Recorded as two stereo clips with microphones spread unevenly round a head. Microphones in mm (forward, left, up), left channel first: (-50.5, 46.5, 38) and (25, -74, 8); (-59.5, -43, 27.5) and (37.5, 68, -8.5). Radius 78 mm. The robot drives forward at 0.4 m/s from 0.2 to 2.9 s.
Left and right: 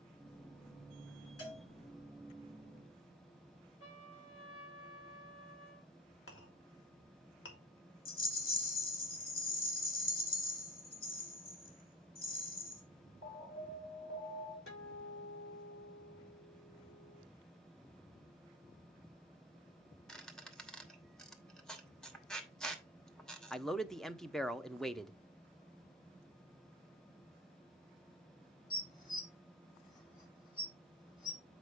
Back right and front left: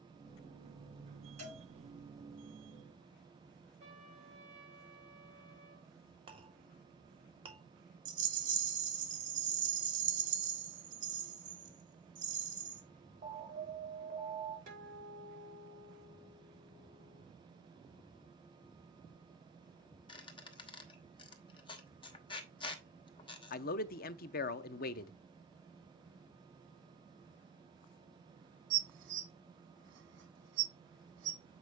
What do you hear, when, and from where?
1.4 s a cowbell: 95° left, 7 m
3.8 s a trumpet: 100° left, 7 m
6.3 s a clink: 110° left, 1.8 m
8.1 s a rattle: 90° left, 2 m
13.2 s an alarm: 90° left, 2.5 m
14.7 s a guitar: 90° left, 6 m
20.1 s a squeak: 165° right, 1.2 m
23.5 s a man speaking: 155° right, 0.6 m
28.7 s dishes clattering: 60° left, 1.6 m